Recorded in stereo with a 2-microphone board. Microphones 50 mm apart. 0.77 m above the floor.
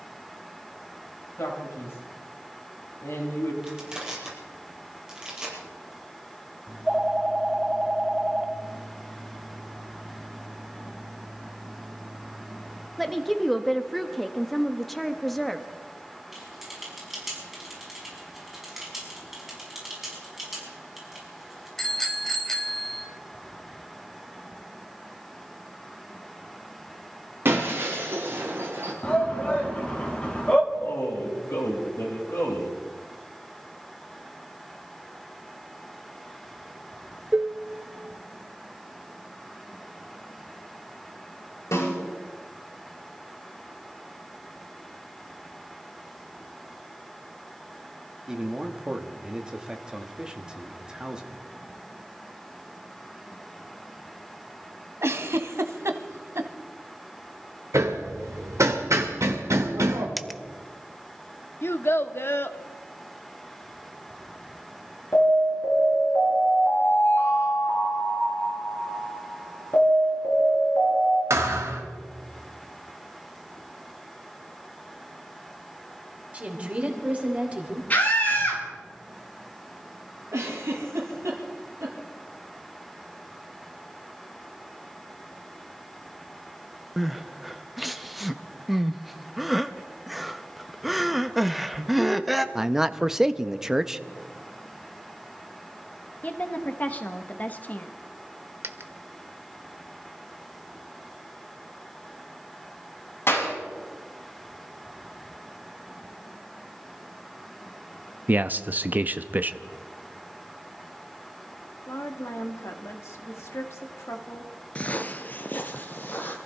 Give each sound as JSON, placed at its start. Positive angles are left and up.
{"t": 1.4, "sound": "a man speaking", "side_deg": 60, "distance_m": 4.5}
{"t": 3.6, "sound": "crushing", "side_deg": -10, "distance_m": 5.5}
{"t": 6.7, "sound": "a phone ringing", "side_deg": -10, "distance_m": 1.0}
{"t": 13.0, "sound": "a woman speaking", "side_deg": 0, "distance_m": 0.8}
{"t": 16.3, "sound": "typing on a keyboard", "side_deg": -5, "distance_m": 6.0}
{"t": 21.8, "sound": "a bicycle bell", "side_deg": 10, "distance_m": 2.5}
{"t": 27.4, "sound": "breaking glass", "side_deg": -45, "distance_m": 6.0}
{"t": 29.0, "sound": "a shout", "side_deg": 25, "distance_m": 1.9}
{"t": 30.7, "sound": "a man speaking", "side_deg": 75, "distance_m": 3.0}
{"t": 37.3, "sound": "dishes clattering", "side_deg": -25, "distance_m": 0.6}
{"t": 41.7, "sound": "a snare drum", "side_deg": 75, "distance_m": 8.5}
{"t": 48.3, "sound": "a man speaking", "side_deg": -15, "distance_m": 1.6}
{"t": 55.0, "sound": "a giggle", "side_deg": -60, "distance_m": 1.0}
{"t": 57.7, "sound": "hammering", "side_deg": -75, "distance_m": 1.6}
{"t": 60.2, "sound": "a dropped coin", "side_deg": 0, "distance_m": 0.5}
{"t": 61.6, "sound": "a child speaking", "side_deg": 50, "distance_m": 1.0}
{"t": 65.1, "sound": "an alarm", "side_deg": 50, "distance_m": 9.0}
{"t": 71.3, "sound": "a thud", "side_deg": -70, "distance_m": 1.9}
{"t": 76.3, "sound": "a woman speaking", "side_deg": -25, "distance_m": 2.5}
{"t": 77.9, "sound": "a scream", "side_deg": 35, "distance_m": 7.5}
{"t": 80.3, "sound": "a giggle", "side_deg": -65, "distance_m": 5.0}
{"t": 87.0, "sound": "crying", "side_deg": -5, "distance_m": 0.7}
{"t": 92.5, "sound": "a man speaking", "side_deg": -10, "distance_m": 0.6}
{"t": 96.2, "sound": "a woman speaking", "side_deg": 30, "distance_m": 1.0}
{"t": 98.6, "sound": "a dropped coin", "side_deg": -50, "distance_m": 0.8}
{"t": 103.3, "sound": "a clap", "side_deg": 55, "distance_m": 6.0}
{"t": 108.3, "sound": "a man speaking", "side_deg": -35, "distance_m": 0.5}
{"t": 111.9, "sound": "a woman speaking", "side_deg": 60, "distance_m": 1.7}
{"t": 114.8, "sound": "footsteps", "side_deg": 25, "distance_m": 0.8}